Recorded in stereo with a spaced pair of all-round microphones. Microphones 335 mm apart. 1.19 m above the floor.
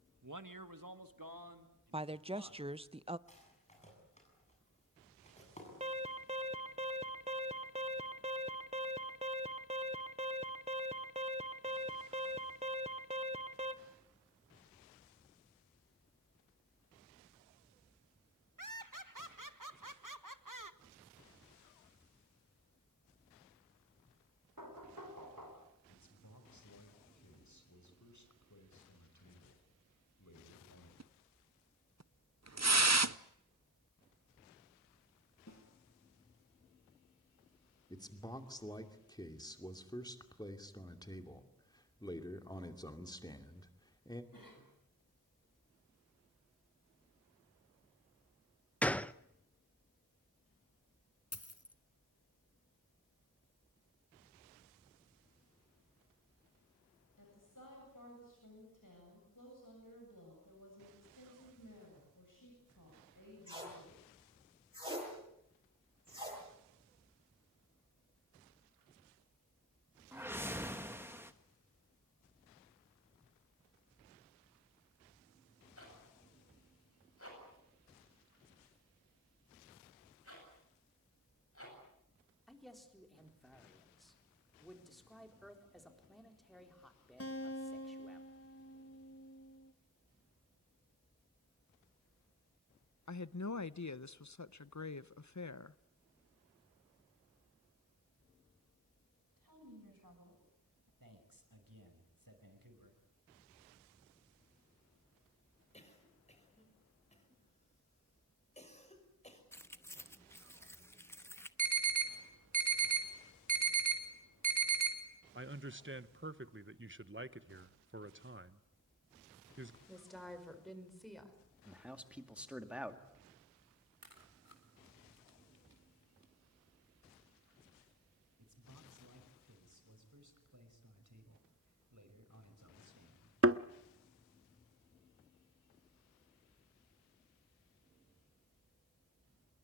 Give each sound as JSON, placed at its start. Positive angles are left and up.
{"t": 0.2, "sound": "a man speaking", "side_deg": -60, "distance_m": 1.4}
{"t": 1.9, "sound": "a woman speaking", "side_deg": -15, "distance_m": 0.6}
{"t": 3.3, "sound": "a rattle", "side_deg": 20, "distance_m": 7.5}
{"t": 5.8, "sound": "an alarm", "side_deg": -20, "distance_m": 1.2}
{"t": 18.6, "sound": "laughter", "side_deg": -65, "distance_m": 1.7}
{"t": 24.6, "sound": "knocking", "side_deg": -70, "distance_m": 4.5}
{"t": 25.9, "sound": "a man speaking", "side_deg": 60, "distance_m": 5.5}
{"t": 31.0, "sound": "a splash", "side_deg": -50, "distance_m": 0.7}
{"t": 35.5, "sound": "a snare drum", "side_deg": 50, "distance_m": 4.5}
{"t": 37.9, "sound": "a man speaking", "side_deg": 10, "distance_m": 2.5}
{"t": 44.3, "sound": "a cough", "side_deg": 80, "distance_m": 8.0}
{"t": 48.8, "sound": "a gunshot", "side_deg": 5, "distance_m": 0.5}
{"t": 51.3, "sound": "a dropped coin", "side_deg": 45, "distance_m": 1.6}
{"t": 57.2, "sound": "a woman speaking", "side_deg": 65, "distance_m": 8.0}
{"t": 63.5, "sound": "tape being pulled", "side_deg": -15, "distance_m": 9.5}
{"t": 70.1, "sound": "a whoosh", "side_deg": -5, "distance_m": 1.3}
{"t": 75.8, "sound": "a zipper", "side_deg": 40, "distance_m": 8.5}
{"t": 82.5, "sound": "a man speaking", "side_deg": 0, "distance_m": 4.0}
{"t": 87.2, "sound": "a guitar", "side_deg": 45, "distance_m": 1.3}
{"t": 93.1, "sound": "a woman speaking", "side_deg": 55, "distance_m": 0.7}
{"t": 99.4, "sound": "a woman speaking", "side_deg": -85, "distance_m": 6.0}
{"t": 101.0, "sound": "a man speaking", "side_deg": -85, "distance_m": 5.0}
{"t": 105.7, "sound": "a cough", "side_deg": 20, "distance_m": 6.0}
{"t": 109.5, "sound": "keys jangling", "side_deg": 5, "distance_m": 0.9}
{"t": 111.6, "sound": "an alarm", "side_deg": -60, "distance_m": 4.5}
{"t": 115.3, "sound": "a man speaking", "side_deg": -35, "distance_m": 1.1}
{"t": 119.9, "sound": "a woman speaking", "side_deg": 0, "distance_m": 4.5}
{"t": 121.7, "sound": "a man speaking", "side_deg": -5, "distance_m": 2.0}
{"t": 124.0, "sound": "chewing", "side_deg": -80, "distance_m": 3.5}
{"t": 128.4, "sound": "a man speaking", "side_deg": -60, "distance_m": 5.5}
{"t": 133.4, "sound": "a thud", "side_deg": -40, "distance_m": 0.7}